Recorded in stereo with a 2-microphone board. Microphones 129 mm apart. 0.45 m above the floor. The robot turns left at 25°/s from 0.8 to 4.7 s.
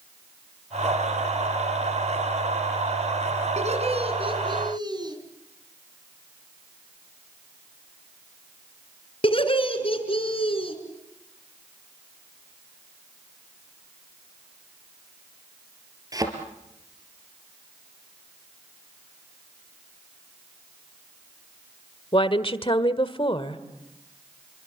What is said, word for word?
Why didn't you tell me before?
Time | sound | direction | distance
3.6 | laughter | 60° right (ahead or behind) | 4.5 m
9.2 | laughter | 45° left (ahead or behind) | 4.5 m
16.1 | a thud | 30° right (ahead or behind) | 3 m
22.1 | a woman speaking | 45° left (ahead or behind) | 1.3 m